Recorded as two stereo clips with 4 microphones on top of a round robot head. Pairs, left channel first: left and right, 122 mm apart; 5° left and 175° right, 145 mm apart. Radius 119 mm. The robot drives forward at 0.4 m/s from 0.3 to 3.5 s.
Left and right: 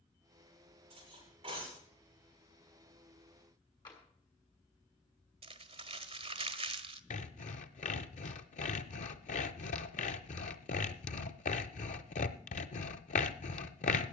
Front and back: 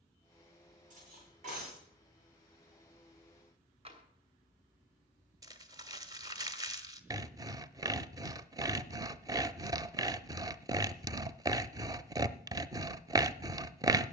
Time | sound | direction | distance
0.9 | cutlery clinking | 135° right | 7.5 m
3.9 | tapping | 145° left | 3 m
5.4 | crumpling | 115° right | 1.0 m
7.1 | sawing | 120° left | 0.5 m